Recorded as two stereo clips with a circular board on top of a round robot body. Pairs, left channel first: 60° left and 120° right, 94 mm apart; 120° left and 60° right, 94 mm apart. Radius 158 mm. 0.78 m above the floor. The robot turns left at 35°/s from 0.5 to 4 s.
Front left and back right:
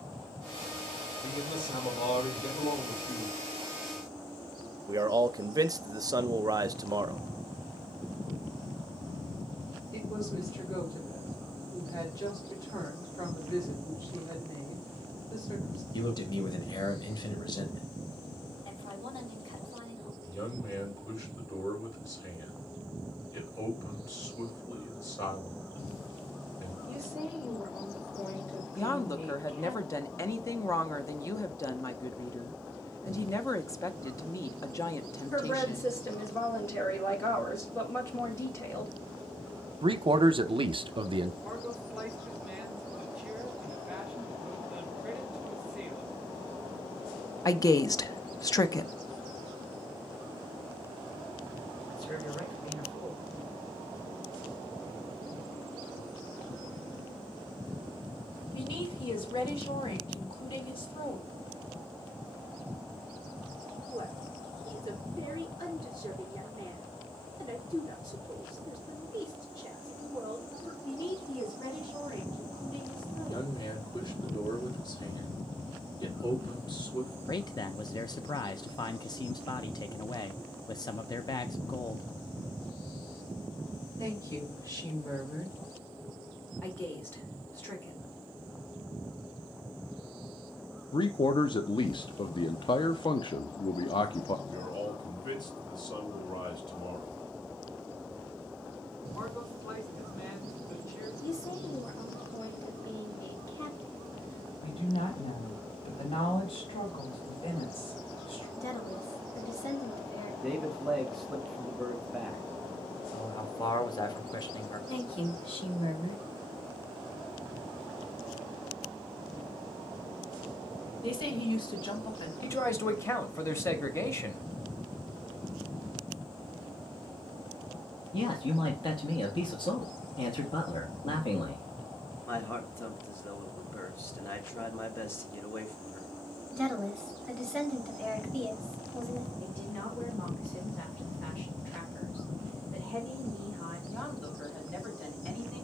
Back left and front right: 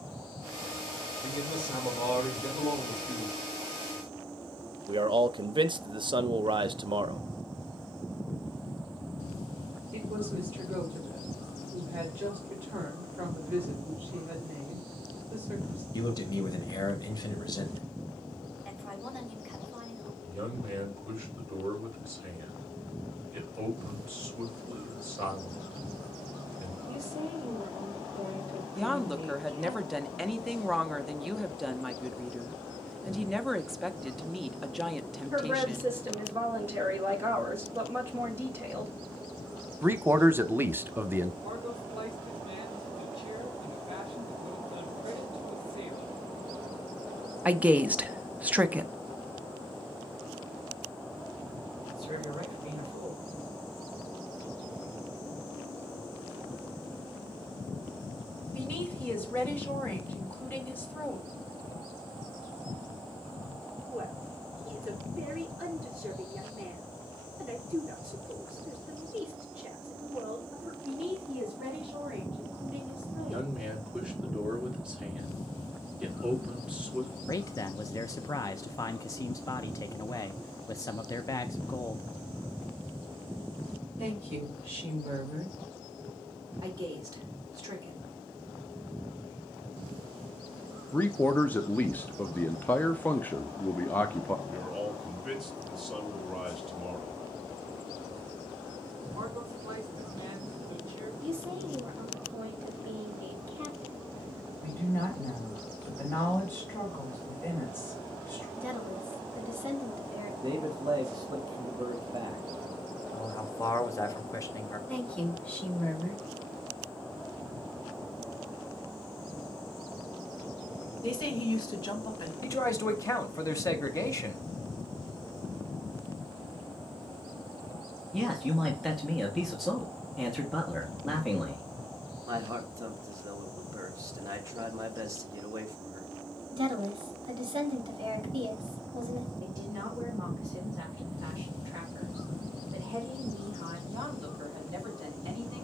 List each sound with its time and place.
1.2 s a man speaking: 95° left, 2.5 m; by 3.4 s 15° left, 2.5 m
4.9 s a man speaking: 80° right, 0.6 m
9.9 s a woman speaking: 5° left, 2.5 m
15.9 s a man speaking: 85° left, 1.1 m
18.6 s a woman speaking: 25° left, 2 m
20.2 s a man speaking: straight ahead, 3.5 m
26.9 s a woman speaking: 5° right, 3.5 m
28.8 s a woman speaking: 30° left, 0.7 m
35.3 s a woman speaking: straight ahead, 2.0 m
39.8 s a man speaking: 125° right, 0.6 m
41.4 s a man speaking: 30° right, 3 m
47.5 s a woman speaking: 15° left, 0.6 m
51.9 s a man speaking: 20° right, 3.5 m
58.5 s a woman speaking: 50° left, 1.9 m
63.9 s a woman speaking: 10° left, 2.5 m
70.8 s a woman speaking: 20° left, 1.9 m
73.2 s a man speaking: 20° left, 1.9 m
77.3 s a man speaking: 80° left, 0.5 m
84.0 s a woman speaking: straight ahead, 3.5 m
86.6 s a woman speaking: 10° right, 1.9 m
90.9 s a man speaking: 50° left, 0.6 m
94.5 s a man speaking: 25° left, 2.5 m
99.2 s a man speaking: straight ahead, 4 m
101.2 s a woman speaking: straight ahead, 2 m
104.6 s a woman speaking: 50° left, 1.8 m
108.6 s a woman speaking: 5° left, 2 m
110.4 s a man speaking: 30° right, 1.5 m
113.1 s a man speaking: 75° left, 1.0 m
114.9 s a woman speaking: 45° left, 1.7 m
121.0 s a woman speaking: 75° left, 1.7 m
122.4 s a man speaking: 95° left, 1.2 m
128.1 s a man speaking: 30° left, 1.2 m
132.3 s a man speaking: 5° right, 1.2 m
136.5 s a woman speaking: 25° right, 2 m
139.4 s a woman speaking: 10° right, 1.7 m
143.9 s a woman speaking: 20° right, 2.5 m